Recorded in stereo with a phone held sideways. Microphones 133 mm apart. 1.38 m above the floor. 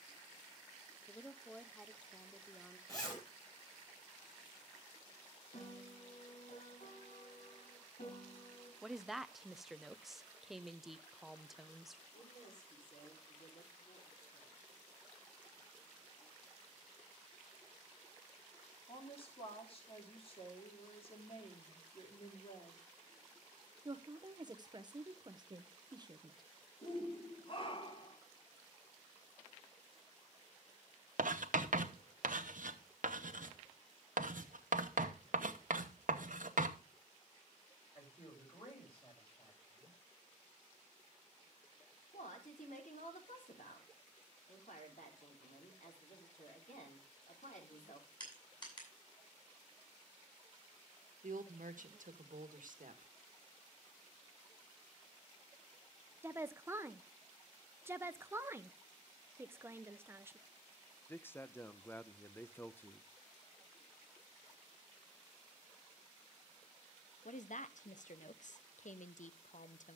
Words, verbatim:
The little void had expanded beyond sight. "What is that, Mister Noakes?" came in deep, calm tones. "Yes," he said, "the delectable experiment. On this flask, as you say, there is a name written in red." "Your father has expressly requested he shouldn't." I feel the greatest satisfaction. "What is he making all the fuss about?" inquired that gentleman, as the visitor again applied himself. The old merchant took a bolder step. "Jabez Clyne! Jabez Clyne!" he exclaimed in astonishment. Dick sat down gladly, and they fell to. "What is that, Mister Noakes?" came in deep, calm tones.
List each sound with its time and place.
1.1 s a woman speaking: 10° left (ahead or behind), 0.8 m
2.9 s a zipper: 25° left (ahead or behind), 4.5 m
5.5 s a piano: 70° left (ahead or behind), 3.5 m
8.8 s a woman speaking: centre (ahead or behind), 0.6 m
12.1 s a woman speaking: 70° left (ahead or behind), 4 m
18.9 s a woman speaking: 45° left (ahead or behind), 4 m
23.9 s a woman speaking: 30° right (ahead or behind), 0.8 m
26.8 s a shout: 40° left (ahead or behind), 2 m
31.2 s writing: 85° right, 1.0 m
38.0 s a man speaking: 45° left (ahead or behind), 7 m
42.1 s a woman speaking: 75° left (ahead or behind), 4 m
48.2 s crushing: 35° left (ahead or behind), 6 m
51.2 s a woman speaking: 85° right, 1.5 m
56.2 s a woman speaking: 20° right (ahead or behind), 0.8 m
61.1 s a man speaking: 15° left (ahead or behind), 0.7 m
67.2 s a woman speaking: 70° left (ahead or behind), 0.8 m